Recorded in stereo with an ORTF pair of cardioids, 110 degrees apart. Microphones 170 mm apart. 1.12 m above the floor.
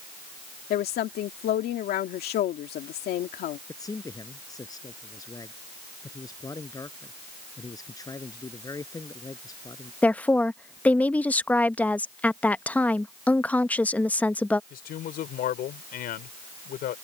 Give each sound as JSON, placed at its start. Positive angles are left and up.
{"t": 0.7, "sound": "a woman speaking", "azimuth_deg": 70}
{"t": 3.7, "sound": "a man speaking", "azimuth_deg": 20}
{"t": 10.0, "sound": "a woman speaking", "azimuth_deg": 10}
{"t": 14.7, "sound": "a man speaking", "azimuth_deg": 65}